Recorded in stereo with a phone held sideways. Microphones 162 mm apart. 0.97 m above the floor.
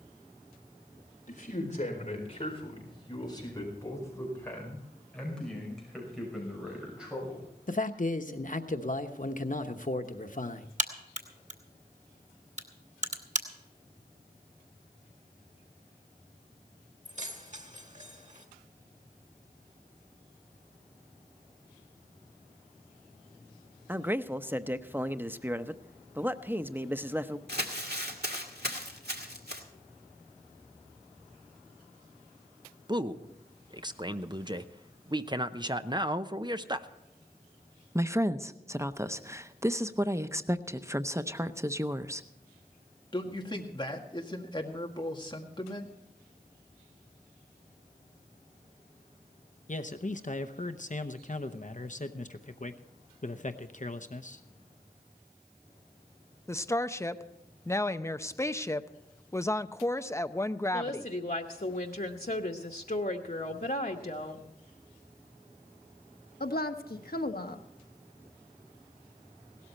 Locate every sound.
1.3 s a man speaking: 50° left (ahead or behind), 4.5 m; by 7.5 s 10° right (ahead or behind), 6.5 m
7.7 s a man speaking: 55° left (ahead or behind), 1.0 m
10.8 s a crack: 45° right (ahead or behind), 1.5 m
17.1 s keys jangling: 50° right (ahead or behind), 1.9 m
23.9 s a man speaking: 10° right (ahead or behind), 0.6 m
27.5 s crumpling: 85° right, 2 m
32.9 s a man speaking: 30° right (ahead or behind), 0.7 m
38.0 s a woman speaking: 15° right (ahead or behind), 0.6 m
43.1 s a man speaking: 25° left (ahead or behind), 1.9 m
49.7 s a man speaking: 50° left (ahead or behind), 0.8 m
56.5 s a woman speaking: 15° left (ahead or behind), 0.6 m
60.7 s a woman speaking: 65° left (ahead or behind), 1.1 m
66.4 s a woman speaking: 70° left (ahead or behind), 1.2 m